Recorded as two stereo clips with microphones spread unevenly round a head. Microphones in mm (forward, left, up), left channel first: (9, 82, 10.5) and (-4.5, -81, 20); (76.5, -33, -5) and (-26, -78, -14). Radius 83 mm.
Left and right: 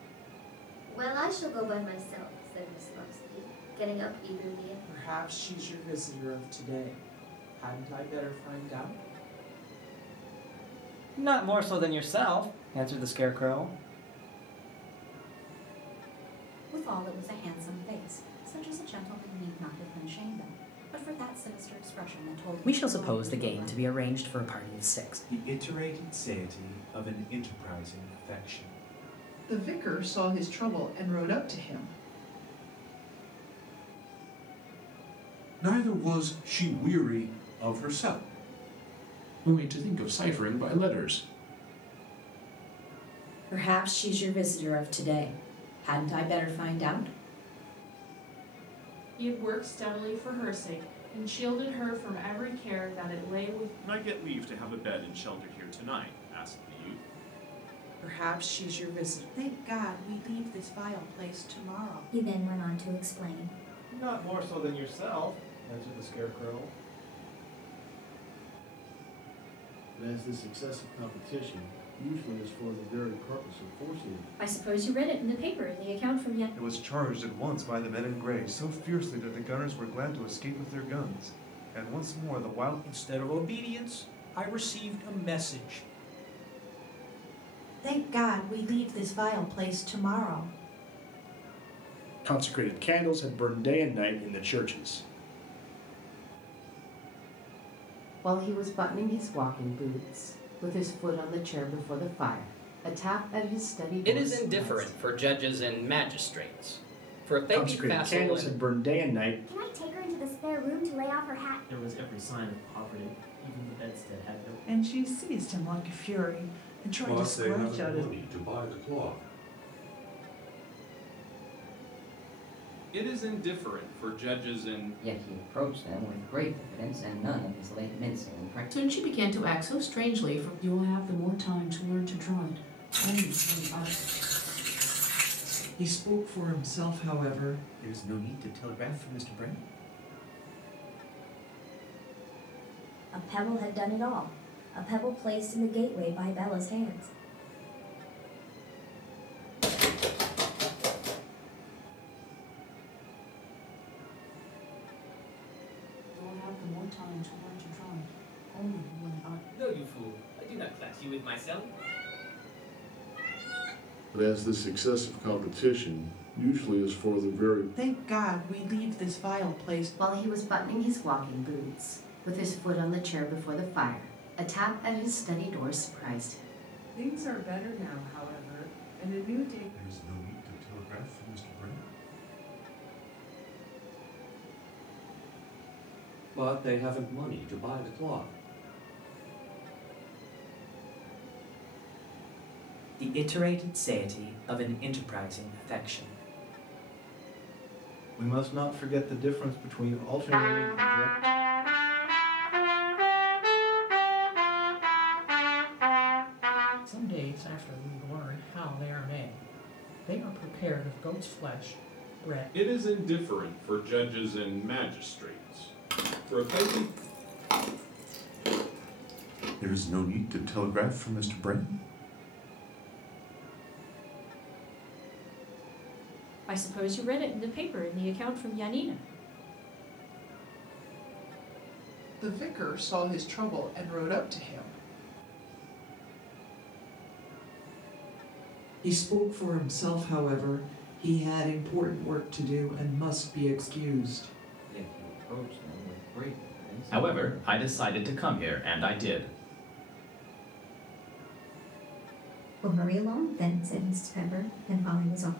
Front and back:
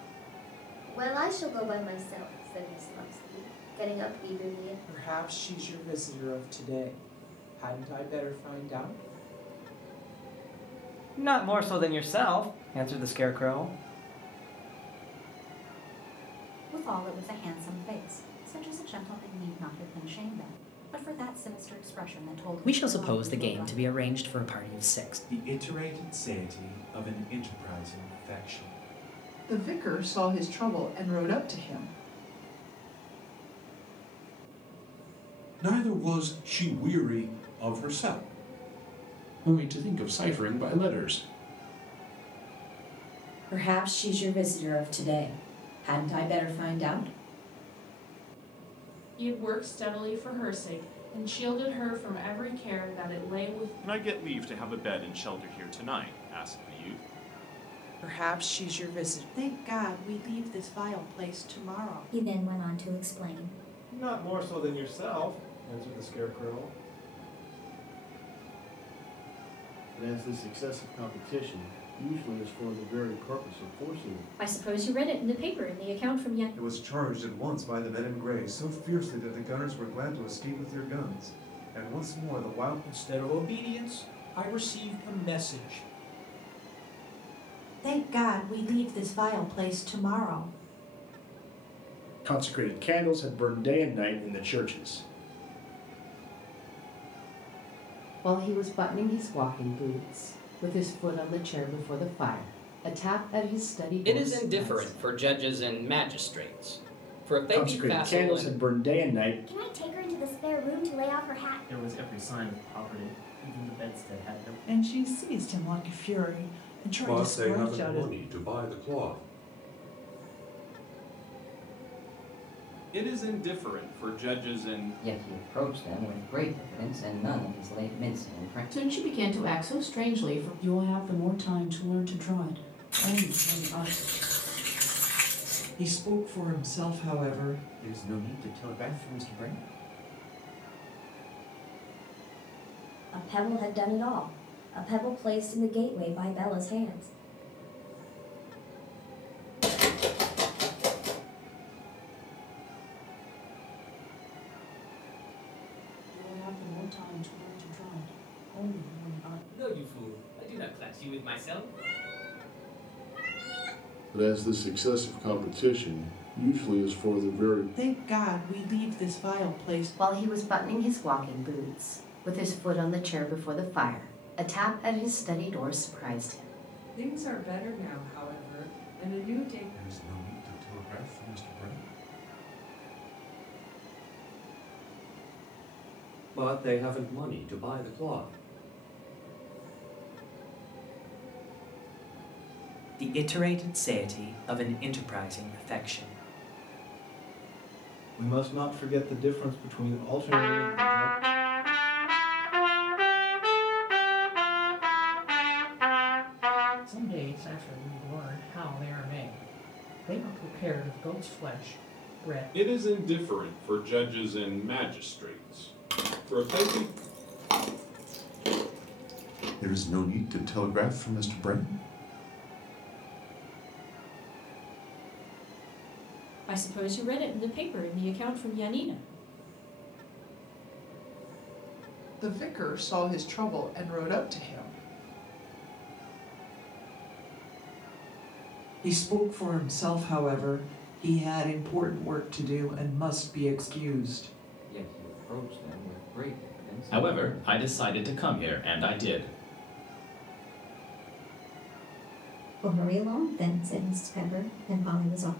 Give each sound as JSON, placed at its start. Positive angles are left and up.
{"t": 0.9, "sound": "a woman speaking", "azimuth_deg": -90, "distance_m": 1.7}
{"t": 4.9, "sound": "a woman speaking", "azimuth_deg": -30, "distance_m": 1.4}
{"t": 11.2, "sound": "a man speaking", "azimuth_deg": -50, "distance_m": 0.6}
{"t": 16.7, "sound": "a woman speaking", "azimuth_deg": -80, "distance_m": 1.6}
{"t": 22.6, "sound": "a man speaking", "azimuth_deg": 10, "distance_m": 0.5}
{"t": 25.3, "sound": "a man speaking", "azimuth_deg": 20, "distance_m": 1.9}
{"t": 29.5, "sound": "a woman speaking", "azimuth_deg": -80, "distance_m": 2.5}
{"t": 35.6, "sound": "a man speaking", "azimuth_deg": -130, "distance_m": 1.1}
{"t": 39.5, "sound": "a man speaking", "azimuth_deg": -140, "distance_m": 1.0}
{"t": 43.5, "sound": "a woman speaking", "azimuth_deg": 45, "distance_m": 1.1}
{"t": 49.2, "sound": "a woman speaking", "azimuth_deg": -25, "distance_m": 1.6}
{"t": 53.8, "sound": "a man speaking", "azimuth_deg": -70, "distance_m": 0.6}
{"t": 58.0, "sound": "a woman speaking", "azimuth_deg": -70, "distance_m": 0.6}
{"t": 59.4, "sound": "a woman speaking", "azimuth_deg": -65, "distance_m": 1.5}
{"t": 62.1, "sound": "a woman speaking", "azimuth_deg": -115, "distance_m": 1.3}
{"t": 63.9, "sound": "a man speaking", "azimuth_deg": -40, "distance_m": 1.5}
{"t": 70.0, "sound": "a man speaking", "azimuth_deg": -80, "distance_m": 2.5}
{"t": 74.4, "sound": "a woman speaking", "azimuth_deg": -75, "distance_m": 2.5}
{"t": 76.6, "sound": "a man speaking", "azimuth_deg": -175, "distance_m": 0.7}
{"t": 82.8, "sound": "a man speaking", "azimuth_deg": 0, "distance_m": 0.8}
{"t": 87.8, "sound": "a woman speaking", "azimuth_deg": -25, "distance_m": 1.8}
{"t": 92.2, "sound": "a man speaking", "azimuth_deg": 55, "distance_m": 0.6}
{"t": 98.2, "sound": "a woman speaking", "azimuth_deg": -15, "distance_m": 0.7}
{"t": 104.0, "sound": "a man speaking", "azimuth_deg": -140, "distance_m": 0.7}
{"t": 107.5, "sound": "a man speaking", "azimuth_deg": -5, "distance_m": 1.4}
{"t": 109.5, "sound": "a woman speaking", "azimuth_deg": -20, "distance_m": 0.9}
{"t": 111.7, "sound": "a man speaking", "azimuth_deg": -85, "distance_m": 2.5}
{"t": 114.7, "sound": "a woman speaking", "azimuth_deg": -10, "distance_m": 1.0}
{"t": 117.0, "sound": "a man speaking", "azimuth_deg": -90, "distance_m": 2.0}
{"t": 122.9, "sound": "a man speaking", "azimuth_deg": -95, "distance_m": 1.2}
{"t": 125.0, "sound": "a man speaking", "azimuth_deg": -40, "distance_m": 1.1}
{"t": 128.7, "sound": "a woman speaking", "azimuth_deg": 90, "distance_m": 1.2}
{"t": 130.6, "sound": "a woman speaking", "azimuth_deg": 15, "distance_m": 1.7}
{"t": 132.9, "sound": "keys jangling", "azimuth_deg": -50, "distance_m": 2.0}
{"t": 135.8, "sound": "a woman speaking", "azimuth_deg": -125, "distance_m": 2.0}
{"t": 137.8, "sound": "a man speaking", "azimuth_deg": 75, "distance_m": 1.3}
{"t": 143.1, "sound": "a woman speaking", "azimuth_deg": -25, "distance_m": 1.1}
{"t": 149.6, "sound": "a bird", "azimuth_deg": 25, "distance_m": 1.9}
{"t": 156.1, "sound": "a woman speaking", "azimuth_deg": -25, "distance_m": 1.7}
{"t": 159.5, "sound": "a man speaking", "azimuth_deg": 35, "distance_m": 1.5}
{"t": 161.8, "sound": "a cat meowing", "azimuth_deg": -70, "distance_m": 2.5}
{"t": 164.1, "sound": "a man speaking", "azimuth_deg": -115, "distance_m": 0.9}
{"t": 167.8, "sound": "a woman speaking", "azimuth_deg": -5, "distance_m": 1.2}
{"t": 170.0, "sound": "a woman speaking", "azimuth_deg": -80, "distance_m": 1.5}
{"t": 177.0, "sound": "a woman speaking", "azimuth_deg": -15, "distance_m": 1.5}
{"t": 179.8, "sound": "a man speaking", "azimuth_deg": -70, "distance_m": 3.0}
{"t": 186.3, "sound": "a man speaking", "azimuth_deg": -50, "distance_m": 1.7}
{"t": 193.0, "sound": "a man speaking", "azimuth_deg": -65, "distance_m": 1.4}
{"t": 198.2, "sound": "a man speaking", "azimuth_deg": -5, "distance_m": 1.3}
{"t": 200.3, "sound": "a trumpet", "azimuth_deg": -65, "distance_m": 2.5}
{"t": 206.9, "sound": "a man speaking", "azimuth_deg": 100, "distance_m": 0.8}
{"t": 212.5, "sound": "a man speaking", "azimuth_deg": -120, "distance_m": 0.9}
{"t": 215.9, "sound": "chewing", "azimuth_deg": -135, "distance_m": 0.6}
{"t": 219.6, "sound": "a man speaking", "azimuth_deg": -20, "distance_m": 0.7}
{"t": 226.5, "sound": "a woman speaking", "azimuth_deg": -5, "distance_m": 0.8}
{"t": 232.2, "sound": "a woman speaking", "azimuth_deg": -30, "distance_m": 1.0}
{"t": 238.8, "sound": "a woman speaking", "azimuth_deg": -75, "distance_m": 2.5}
{"t": 244.7, "sound": "a man speaking", "azimuth_deg": -30, "distance_m": 1.2}
{"t": 246.9, "sound": "a man speaking", "azimuth_deg": -10, "distance_m": 1.2}
{"t": 252.6, "sound": "a woman speaking", "azimuth_deg": -125, "distance_m": 1.0}